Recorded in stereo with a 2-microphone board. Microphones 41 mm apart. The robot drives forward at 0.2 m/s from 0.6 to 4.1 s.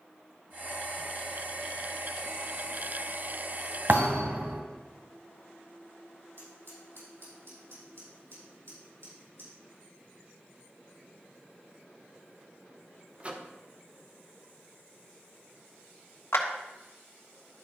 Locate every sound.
3.9 s a thud: 55° right (ahead or behind), 1.7 m
6.4 s scissors: 75° right (ahead or behind), 4.5 m
13.2 s a microwave: 30° right (ahead or behind), 0.8 m
16.3 s a clap: 70° left (ahead or behind), 1.2 m